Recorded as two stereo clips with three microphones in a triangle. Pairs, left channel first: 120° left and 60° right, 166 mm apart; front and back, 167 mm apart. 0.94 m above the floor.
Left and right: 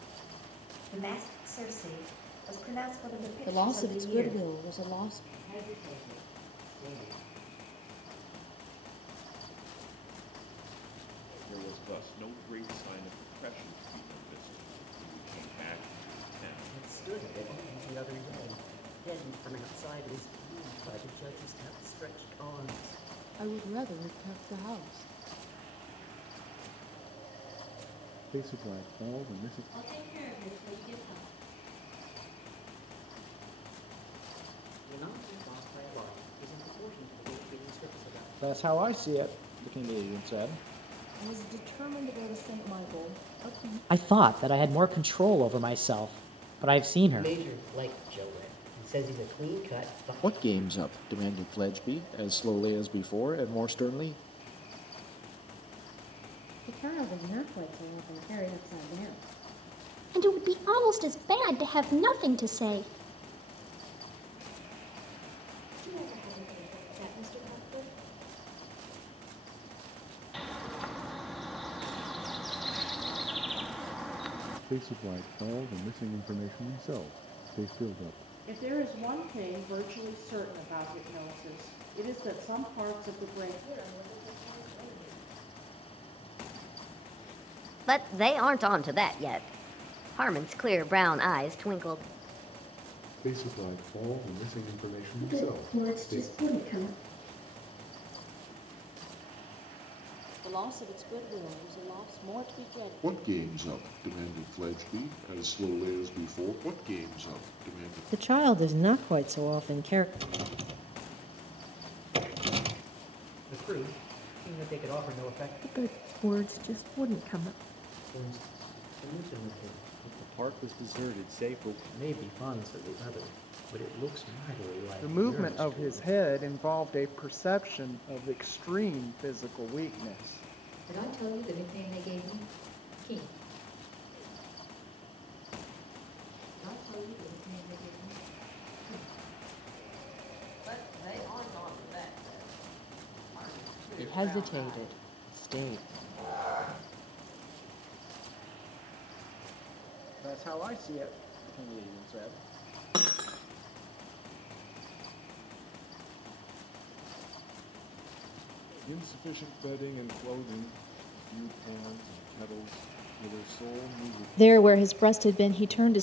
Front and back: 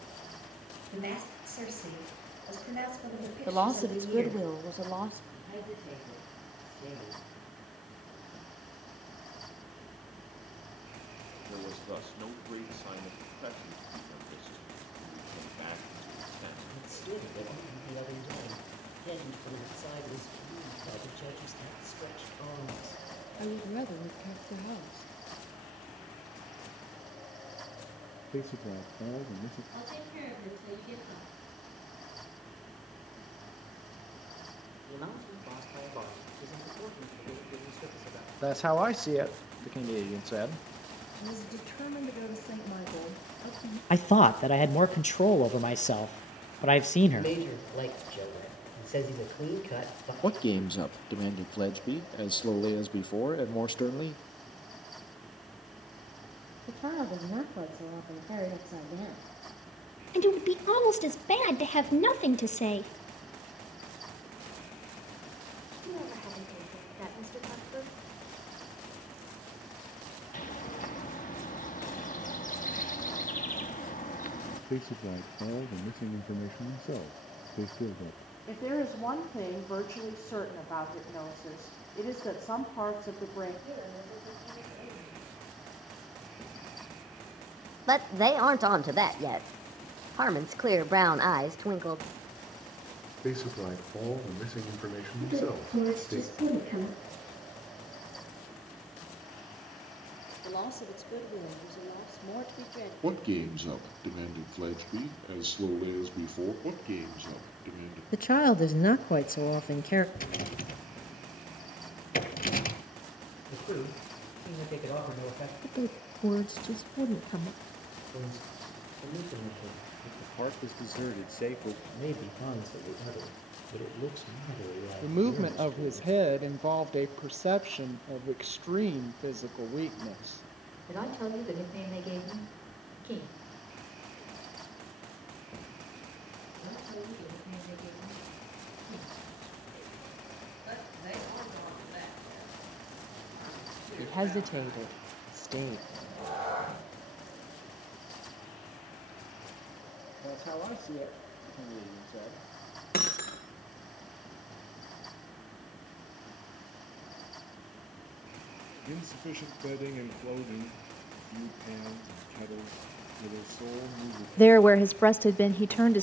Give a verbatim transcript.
The loss of its goodwill was a loss. Hesitated, stated. There was thus no great sign of depression from the youngest, who returned back into the tent. It stood a bit on the other end, head to one side was squeezed by the judge's outstretched arms. I would rather have kept the house. Please supply all the necessary. I'll take care of it until you get home. The amount being lost by a body is in proportion to the weight given the surface of that. That's how I see it, the Canadian said. I was determined to go to Saint Michael. I thought that I had more control over myself, but I've seen her. Major liked Joe Webb and says he's a clean-cut. What game's up? Demanded Fledgeby, as slowly as before and more sternly. The child is not quite so often carried upside down. And it would be almost as bad to have nothing to say. Do you ever hesitate like that, Mister Cuthbert? They supplied all the missing information themselves. They filled up. If there is one thing virtually certain about hypnosis, it is that some parts of the brain... But they aren't on to that yet. Harmon's clear brown eyes twinkled. They supplied all the missing information themselves. Let's just put it come. The loss of its goodwill was a loss more to be dreaded. What game's up? Demanded Fledgeby, as slowly as before. What game's up? Demanded. The child is not quite so often character. The crew, seeing that they could offer no effect. But those words just wouldn't come up. For instance, hallucinogen. If the park was deserted, safe with maybe funds for the other, but it looks mightily like the movement of his head involved a perception of extreme physical weakness. Did I tell you the nickname they gave me? King. Did I tell you the nickname they gave me? King. But they aren't on to that yet. He hesitated, stayed. That's how I see it, the Canadian said. Insufficient bedding and clothing, a few pans and kettles, with their sole music. There where his breast had been, he turned his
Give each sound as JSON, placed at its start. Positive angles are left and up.
{"t": 0.9, "sound": "a woman speaking", "azimuth_deg": -165, "distance_m": 6.0}
{"t": 3.5, "sound": "a woman speaking", "azimuth_deg": 105, "distance_m": 1.4}
{"t": 5.3, "sound": "a woman speaking", "azimuth_deg": -135, "distance_m": 9.0}
{"t": 11.5, "sound": "a man speaking", "azimuth_deg": 135, "distance_m": 1.9}
{"t": 16.7, "sound": "a woman speaking", "azimuth_deg": 45, "distance_m": 3.5}
{"t": 23.4, "sound": "a woman speaking", "azimuth_deg": 5, "distance_m": 1.2}
{"t": 28.3, "sound": "a man speaking", "azimuth_deg": -5, "distance_m": 1.0}
{"t": 29.7, "sound": "a woman speaking", "azimuth_deg": 155, "distance_m": 9.0}
{"t": 34.9, "sound": "a man speaking", "azimuth_deg": 115, "distance_m": 4.5}
{"t": 38.4, "sound": "a man speaking", "azimuth_deg": -95, "distance_m": 1.0}
{"t": 41.2, "sound": "a woman speaking", "azimuth_deg": -10, "distance_m": 1.4}
{"t": 43.9, "sound": "a man speaking", "azimuth_deg": -15, "distance_m": 0.7}
{"t": 47.1, "sound": "a man speaking", "azimuth_deg": -30, "distance_m": 3.5}
{"t": 50.2, "sound": "a man speaking", "azimuth_deg": 60, "distance_m": 0.9}
{"t": 56.7, "sound": "a woman speaking", "azimuth_deg": 125, "distance_m": 1.7}
{"t": 60.1, "sound": "a woman speaking", "azimuth_deg": -5, "distance_m": 1.1}
{"t": 65.8, "sound": "a woman speaking", "azimuth_deg": -105, "distance_m": 3.5}
{"t": 70.3, "sound": "a bird", "azimuth_deg": 30, "distance_m": 1.0}
{"t": 74.7, "sound": "a man speaking", "azimuth_deg": 5, "distance_m": 0.5}
{"t": 78.5, "sound": "a woman speaking", "azimuth_deg": -70, "distance_m": 2.0}
{"t": 83.6, "sound": "a woman speaking", "azimuth_deg": -130, "distance_m": 6.0}
{"t": 87.9, "sound": "a woman speaking", "azimuth_deg": -145, "distance_m": 0.6}
{"t": 93.2, "sound": "a man speaking", "azimuth_deg": 85, "distance_m": 2.5}
{"t": 95.2, "sound": "a woman speaking", "azimuth_deg": 150, "distance_m": 9.0}
{"t": 100.4, "sound": "a woman speaking", "azimuth_deg": -5, "distance_m": 2.0}
{"t": 103.0, "sound": "a man speaking", "azimuth_deg": -125, "distance_m": 1.9}
{"t": 106.6, "sound": "a man speaking", "azimuth_deg": -150, "distance_m": 1.9}
{"t": 108.1, "sound": "a woman speaking", "azimuth_deg": -20, "distance_m": 0.8}
{"t": 110.2, "sound": "a rattle", "azimuth_deg": -10, "distance_m": 1.2}
{"t": 113.5, "sound": "a man speaking", "azimuth_deg": 35, "distance_m": 3.5}
{"t": 115.6, "sound": "a woman speaking", "azimuth_deg": 45, "distance_m": 1.1}
{"t": 118.1, "sound": "a man speaking", "azimuth_deg": 110, "distance_m": 3.5}
{"t": 120.2, "sound": "a man speaking", "azimuth_deg": -25, "distance_m": 0.9}
{"t": 121.8, "sound": "a man speaking", "azimuth_deg": 35, "distance_m": 3.5}
{"t": 125.0, "sound": "a woman speaking", "azimuth_deg": -170, "distance_m": 0.7}
{"t": 130.9, "sound": "a woman speaking", "azimuth_deg": 100, "distance_m": 3.5}
{"t": 136.6, "sound": "a woman speaking", "azimuth_deg": -170, "distance_m": 9.5}
{"t": 140.7, "sound": "a woman speaking", "azimuth_deg": -170, "distance_m": 7.0}
{"t": 144.0, "sound": "a woman speaking", "azimuth_deg": 145, "distance_m": 0.6}
{"t": 145.9, "sound": "a cat meowing", "azimuth_deg": -125, "distance_m": 7.5}
{"t": 150.2, "sound": "a man speaking", "azimuth_deg": 35, "distance_m": 1.7}
{"t": 152.9, "sound": "breaking glass", "azimuth_deg": 0, "distance_m": 3.0}
{"t": 158.8, "sound": "a man speaking", "azimuth_deg": 170, "distance_m": 1.2}
{"t": 164.4, "sound": "a woman speaking", "azimuth_deg": 75, "distance_m": 0.6}